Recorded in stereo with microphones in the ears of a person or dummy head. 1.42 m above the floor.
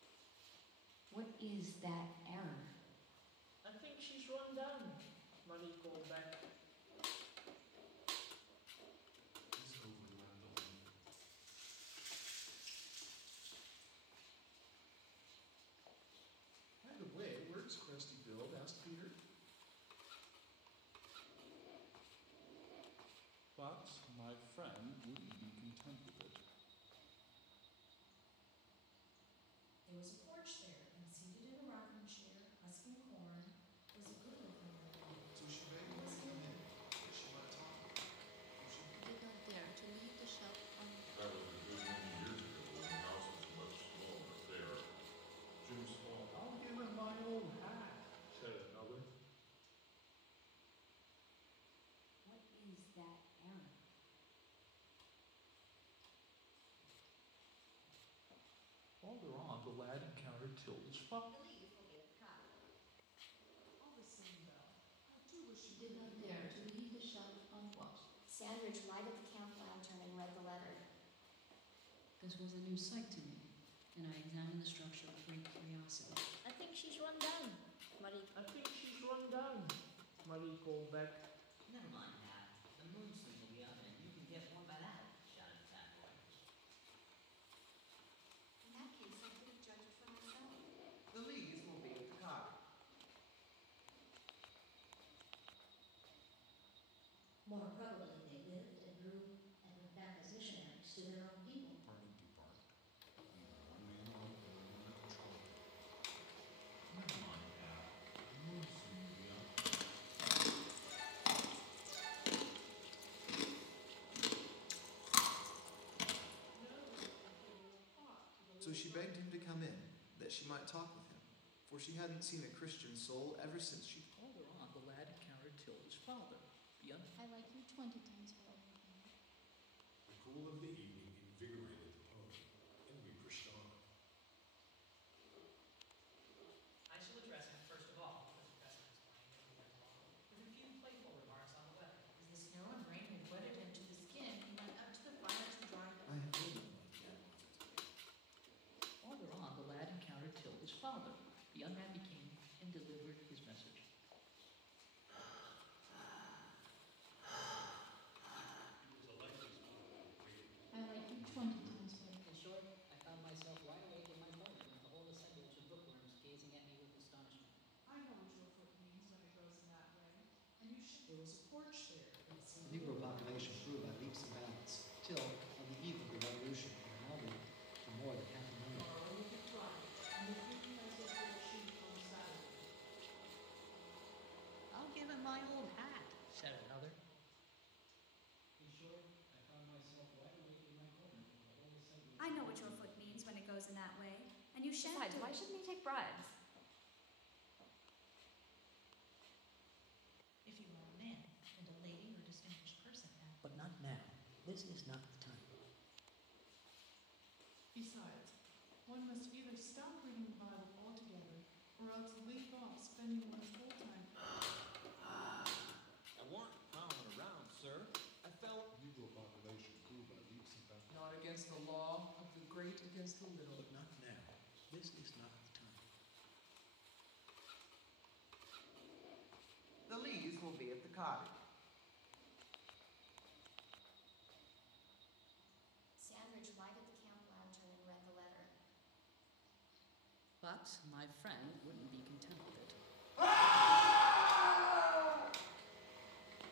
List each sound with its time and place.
1.1 s a woman speaking: 20° right (ahead or behind), 0.9 m
3.6 s a woman speaking: 25° right (ahead or behind), 1.3 m
9.6 s a man speaking: 80° right, 2.5 m
11.1 s crumpling: 55° right (ahead or behind), 2.5 m
16.8 s a man speaking: 35° right (ahead or behind), 1.0 m
23.6 s a man speaking: 25° right (ahead or behind), 0.6 m
29.9 s a woman speaking: 40° right (ahead or behind), 3.5 m
35.4 s a man speaking: 60° right (ahead or behind), 1.9 m
39.0 s a woman speaking: 70° right (ahead or behind), 0.6 m
41.1 s a man speaking: 55° right (ahead or behind), 2 m
46.3 s a man speaking: 25° right (ahead or behind), 2 m
52.2 s a woman speaking: 60° left (ahead or behind), 0.7 m
59.0 s a man speaking: 20° right (ahead or behind), 0.7 m
61.3 s a woman speaking: 5° right (ahead or behind), 2.0 m
63.8 s a woman speaking: 80° right, 0.8 m
65.7 s a woman speaking: 35° right (ahead or behind), 1.4 m
68.3 s a woman speaking: 20° left (ahead or behind), 1.5 m
72.2 s a woman speaking: 45° right (ahead or behind), 1.2 m
76.4 s a woman speaking: 40° left (ahead or behind), 0.5 m
78.3 s a woman speaking: 65° right (ahead or behind), 0.6 m
81.7 s a man speaking: 80° right, 1.1 m
88.6 s a woman speaking: 60° right (ahead or behind), 2.0 m
91.1 s a woman speaking: 25° left (ahead or behind), 1.1 m
97.5 s a woman speaking: 45° right (ahead or behind), 1.9 m
101.8 s a man speaking: 85° left, 0.9 m
106.9 s a man speaking: 30° right (ahead or behind), 2.5 m
109.6 s chewing: 55° left (ahead or behind), 0.5 m
116.5 s a woman speaking: 10° right (ahead or behind), 2.0 m
118.6 s a man speaking: 55° left (ahead or behind), 0.7 m
124.2 s a man speaking: 40° left (ahead or behind), 0.5 m
127.2 s a woman speaking: 20° right (ahead or behind), 0.5 m
130.1 s a man speaking: 50° right (ahead or behind), 1.6 m
136.9 s a man speaking: 50° right (ahead or behind), 2.5 m
142.2 s a woman speaking: 60° right (ahead or behind), 1.9 m
146.1 s a man speaking: 30° left (ahead or behind), 1.1 m
149.0 s a man speaking: 5° right (ahead or behind), 1.1 m
155.1 s breathing: 85° right, 2 m
158.8 s a man speaking: 60° right (ahead or behind), 3 m
160.7 s a woman speaking: 10° right (ahead or behind), 1.1 m
162.2 s a man speaking: 20° right (ahead or behind), 1.9 m
167.9 s a woman speaking: 65° right (ahead or behind), 1.2 m
171.1 s a woman speaking: 80° right, 0.9 m
172.6 s a man speaking: centre (ahead or behind), 1.0 m
178.7 s a woman speaking: 80° right, 1.7 m
184.7 s a man speaking: 60° right (ahead or behind), 0.6 m
188.6 s a man speaking: 90° right, 3 m
192.2 s a woman speaking: 55° left (ahead or behind), 0.7 m
194.8 s a woman speaking: 5° right (ahead or behind), 0.6 m
200.4 s a woman speaking: 45° right (ahead or behind), 1.0 m
203.4 s a man speaking: 20° right (ahead or behind), 0.7 m
207.8 s a woman speaking: 60° right (ahead or behind), 1.3 m
214.1 s breathing: 45° right (ahead or behind), 2.5 m
216.2 s a man speaking: 30° right (ahead or behind), 0.6 m
218.7 s a man speaking: 5° right (ahead or behind), 0.7 m
220.9 s a woman speaking: 75° left (ahead or behind), 1.1 m
223.6 s a man speaking: 45° left (ahead or behind), 0.6 m
229.9 s a woman speaking: 10° right (ahead or behind), 0.8 m
236.0 s a woman speaking: 65° right (ahead or behind), 1.4 m
240.4 s a man speaking: 60° right (ahead or behind), 0.6 m
243.2 s a scream: 35° left (ahead or behind), 1.8 m